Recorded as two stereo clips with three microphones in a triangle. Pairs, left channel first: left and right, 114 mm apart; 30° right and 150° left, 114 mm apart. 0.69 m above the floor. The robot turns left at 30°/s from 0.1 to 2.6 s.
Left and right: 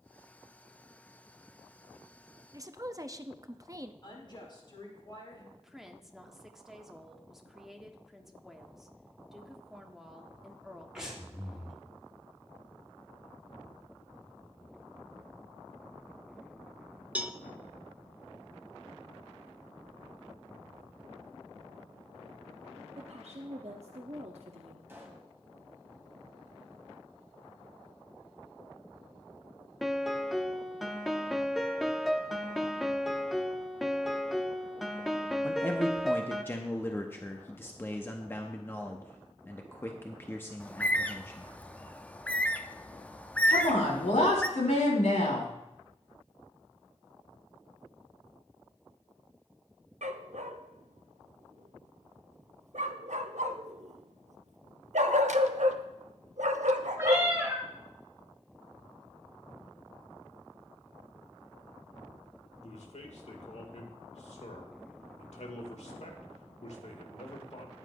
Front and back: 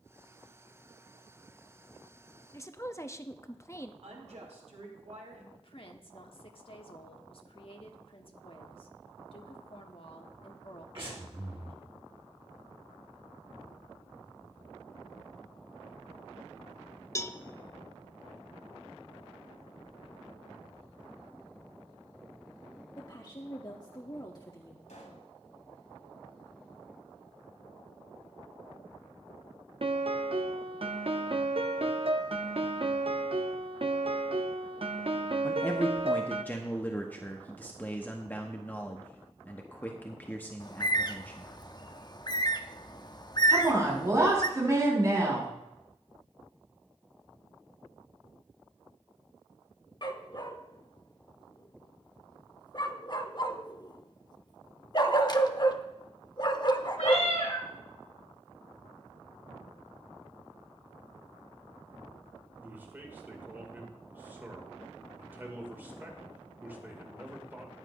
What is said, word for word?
I suppose I shouldn't complain. Unjust to require him. Prince, not six days old, was created Prince of Wales, Duke of Cornwall, and Earl. The passion rebuilds the world for the youth. General literature, he displays unbounded knowledge and a quick and piercing apprehension. Come on, we'll ask the man now. To his face, they call him Sir, a title of respect which they had never thought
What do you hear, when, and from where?
2.5 s a woman speaking: 65° right, 0.7 m; by 3.9 s 70° right, 0.7 m
4.0 s a woman speaking: 135° left, 5 m
5.5 s a woman speaking: 5° right, 1.3 m
10.9 s breathing: 175° right, 3 m
17.1 s a cowbell: 30° right, 0.5 m
23.0 s a woman speaking: 80° right, 0.9 m
24.9 s a pop: 20° right, 2 m
29.8 s a piano: straight behind, 0.7 m
35.4 s a man speaking: 30° left, 0.9 m
40.6 s a bird: 15° left, 0.6 m
43.5 s a woman speaking: 90° left, 4.5 m
50.0 s a dog barking: 85° right, 0.7 m
57.0 s a cat meowing: 25° right, 2.5 m
62.6 s a man speaking: 75° left, 2.5 m